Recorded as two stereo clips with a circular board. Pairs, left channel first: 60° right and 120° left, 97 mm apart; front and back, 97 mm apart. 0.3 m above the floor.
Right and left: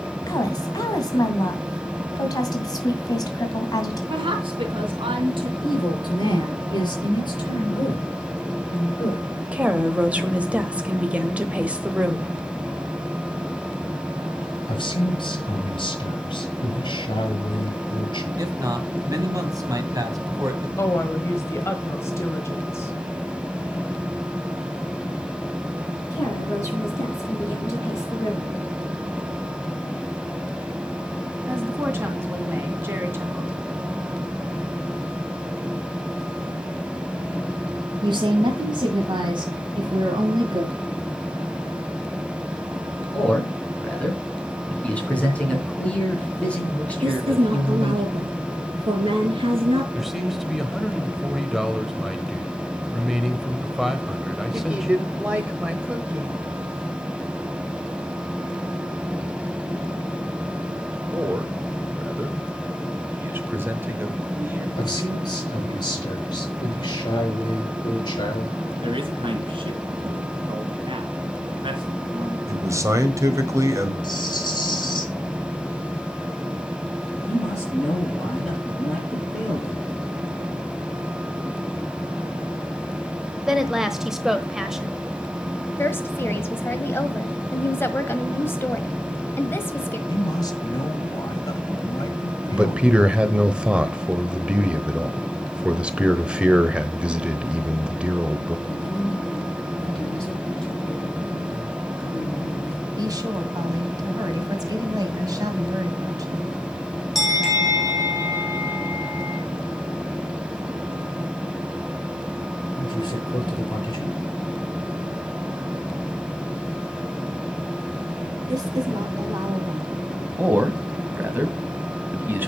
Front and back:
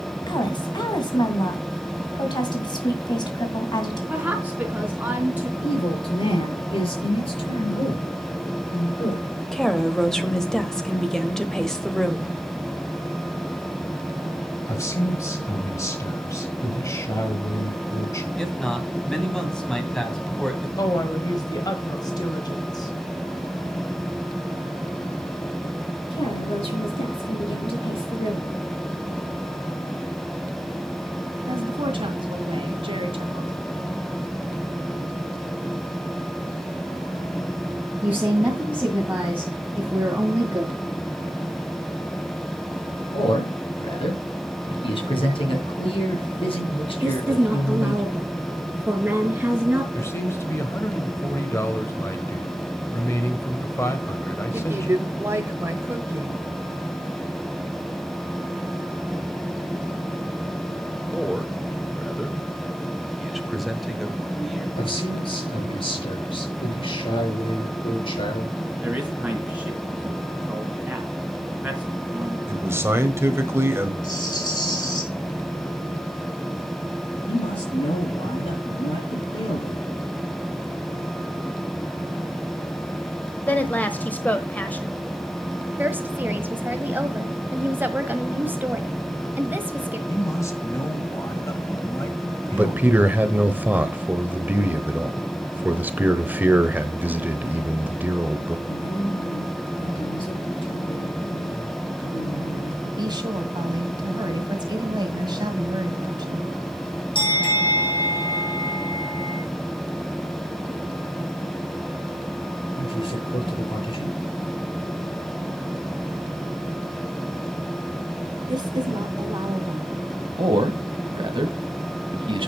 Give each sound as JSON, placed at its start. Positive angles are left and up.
{"t": 0.3, "sound": "a woman speaking", "azimuth_deg": -25, "distance_m": 2.0}
{"t": 4.1, "sound": "a woman speaking", "azimuth_deg": 105, "distance_m": 4.0}
{"t": 5.6, "sound": "a woman speaking", "azimuth_deg": -20, "distance_m": 4.5}
{"t": 9.5, "sound": "a woman speaking", "azimuth_deg": 75, "distance_m": 1.1}
{"t": 14.7, "sound": "a man speaking", "azimuth_deg": -50, "distance_m": 2.5}
{"t": 18.4, "sound": "a man speaking", "azimuth_deg": 80, "distance_m": 2.5}
{"t": 20.8, "sound": "a woman speaking", "azimuth_deg": -15, "distance_m": 1.2}
{"t": 26.1, "sound": "a woman speaking", "azimuth_deg": -5, "distance_m": 5.0}
{"t": 31.5, "sound": "a woman speaking", "azimuth_deg": 180, "distance_m": 2.5}
{"t": 38.0, "sound": "a woman speaking", "azimuth_deg": 110, "distance_m": 2.0}
{"t": 43.1, "sound": "a man speaking", "azimuth_deg": 15, "distance_m": 3.5}
{"t": 47.0, "sound": "a woman speaking", "azimuth_deg": 110, "distance_m": 3.5}
{"t": 49.9, "sound": "a man speaking", "azimuth_deg": 35, "distance_m": 1.0}
{"t": 54.5, "sound": "a woman speaking", "azimuth_deg": 180, "distance_m": 1.0}
{"t": 61.1, "sound": "a man speaking", "azimuth_deg": 90, "distance_m": 1.2}
{"t": 64.8, "sound": "a man speaking", "azimuth_deg": -20, "distance_m": 5.5}
{"t": 68.8, "sound": "a man speaking", "azimuth_deg": 105, "distance_m": 3.0}
{"t": 72.5, "sound": "a man speaking", "azimuth_deg": 135, "distance_m": 1.4}
{"t": 74.0, "sound": "a rattle", "azimuth_deg": -35, "distance_m": 2.5}
{"t": 77.3, "sound": "a man speaking", "azimuth_deg": 20, "distance_m": 5.0}
{"t": 83.5, "sound": "a woman speaking", "azimuth_deg": 40, "distance_m": 1.0}
{"t": 85.7, "sound": "a woman speaking", "azimuth_deg": -115, "distance_m": 1.3}
{"t": 90.1, "sound": "a man speaking", "azimuth_deg": -45, "distance_m": 1.6}
{"t": 92.5, "sound": "a man speaking", "azimuth_deg": 165, "distance_m": 0.9}
{"t": 98.7, "sound": "a woman speaking", "azimuth_deg": 20, "distance_m": 5.0}
{"t": 102.8, "sound": "a woman speaking", "azimuth_deg": 155, "distance_m": 2.0}
{"t": 107.2, "sound": "a bell", "azimuth_deg": 30, "distance_m": 5.0}
{"t": 112.8, "sound": "a man speaking", "azimuth_deg": -20, "distance_m": 5.0}
{"t": 118.5, "sound": "a woman speaking", "azimuth_deg": 150, "distance_m": 2.0}
{"t": 120.4, "sound": "a man speaking", "azimuth_deg": -175, "distance_m": 1.6}